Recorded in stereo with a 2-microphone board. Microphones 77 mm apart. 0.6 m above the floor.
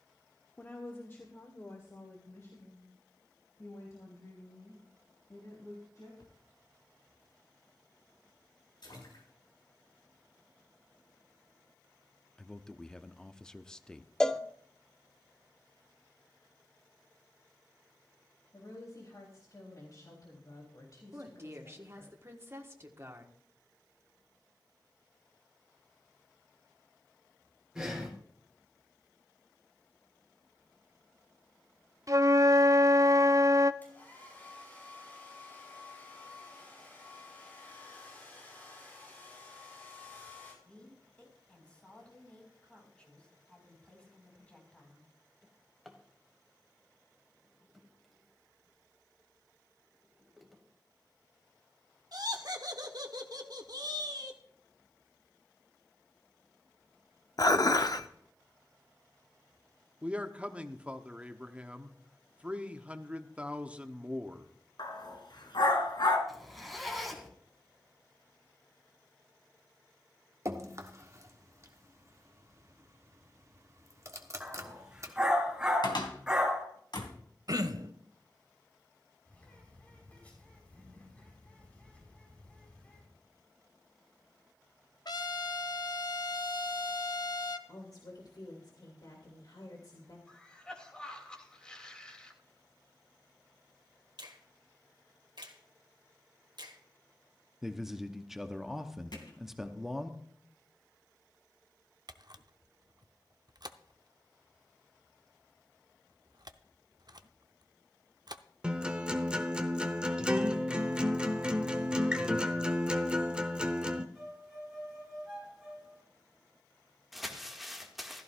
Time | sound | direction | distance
0.6 | a woman speaking | 25° left (ahead or behind) | 1.1 m
6.2 | a splash | 75° left (ahead or behind) | 4 m
12.4 | a man speaking | 10° left (ahead or behind) | 0.7 m
14.2 | a cowbell | 10° left (ahead or behind) | 0.6 m
18.5 | a woman speaking | 50° left (ahead or behind) | 3.5 m
21.1 | a woman speaking | 35° right (ahead or behind) | 1.4 m
27.8 | breathing | 10° right (ahead or behind) | 3 m
32.1 | a flute | 45° right (ahead or behind) | 0.5 m
33.8 | a hair dryer | 20° left (ahead or behind) | 5.5 m
40.6 | a woman speaking | 15° left (ahead or behind) | 5 m
45.4 | a drawer | centre (ahead or behind) | 2.0 m
52.1 | laughter | 60° right (ahead or behind) | 1.3 m
57.4 | dishes clattering | 55° left (ahead or behind) | 0.7 m
60.0 | a man speaking | 15° right (ahead or behind) | 1.0 m
64.8 | a dog barking | 70° left (ahead or behind) | 2 m
66.3 | a zipper | centre (ahead or behind) | 3 m
70.5 | dripping | 40° right (ahead or behind) | 1.3 m
74.4 | a dog barking | 10° right (ahead or behind) | 3 m
75.8 | a cupboard door | 75° left (ahead or behind) | 2.5 m
77.5 | throat clearing | 55° right (ahead or behind) | 0.8 m
79.2 | a bird | 15° left (ahead or behind) | 5 m
85.0 | a trumpet | 65° left (ahead or behind) | 0.9 m
87.7 | a woman speaking | 60° left (ahead or behind) | 2.5 m
90.3 | a cough | 15° left (ahead or behind) | 3 m
94.2 | a finger snap | 75° right (ahead or behind) | 1.7 m
97.6 | a man speaking | 5° right (ahead or behind) | 0.9 m
99.1 | hammering | 70° left (ahead or behind) | 3 m
102.1 | a camera shutter | 60° right (ahead or behind) | 0.7 m
108.6 | a guitar | 10° right (ahead or behind) | 1.1 m
114.2 | a violin | centre (ahead or behind) | 8.5 m
117.1 | crumpling | 5° right (ahead or behind) | 1.8 m